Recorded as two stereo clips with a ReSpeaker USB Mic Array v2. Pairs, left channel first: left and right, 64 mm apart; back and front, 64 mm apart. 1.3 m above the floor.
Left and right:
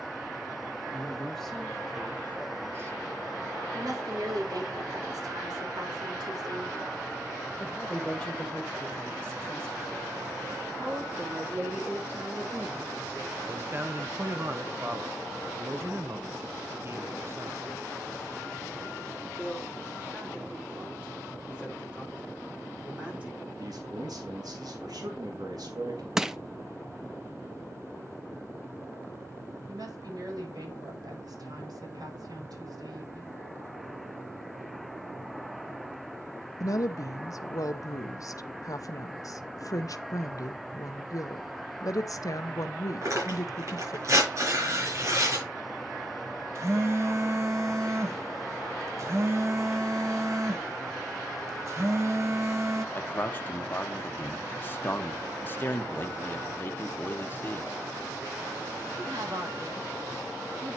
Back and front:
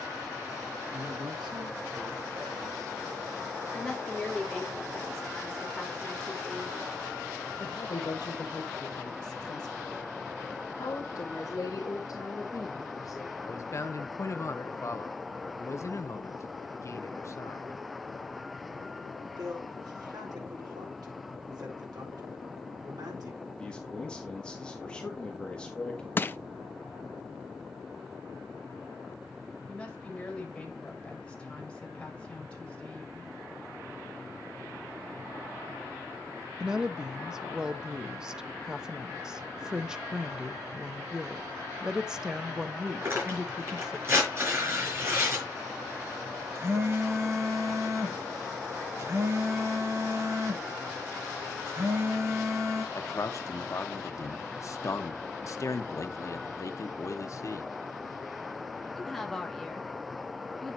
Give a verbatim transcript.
I left the early day for the first time, so back in two three. I probably don't you compare to the How old was Lady Old-Town Lagoon? Ben twenty-one, wow. 요즘은 뭐 이게 있어. Feel is that romantic? These coincidences are certainly very striking. You must be nearly bankrupt at this time, said Patsy on Tuesday evening. Vanilla beans, well bruised, half an ounce. French brandy, one gill. Let it stand one week, and it will be perfect. I crouched in the bottom of the den, stunned and staring blankly at the vacant, oily sea. You have art here.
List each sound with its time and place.
0.9 s a woman speaking: 15° left, 2.5 m; by 3.0 s 45° right, 1.8 m
3.7 s a woman speaking: 95° right, 4 m
7.6 s a woman speaking: 170° left, 2.0 m
10.8 s a woman speaking: 145° right, 2.5 m
13.4 s a man speaking: 140° right, 1.1 m
19.4 s a man speaking: 20° right, 4 m
23.6 s a man speaking: 105° right, 1.8 m
26.2 s crushing: 165° right, 0.5 m
29.7 s a woman speaking: 100° right, 5.5 m
36.6 s a woman speaking: 80° left, 0.7 m
43.0 s tearing paper: 50° right, 5.5 m
46.5 s a phone buzzing: 50° right, 1.8 m
53.0 s a man speaking: 145° left, 1.1 m
59.0 s a woman speaking: 90° right, 1.6 m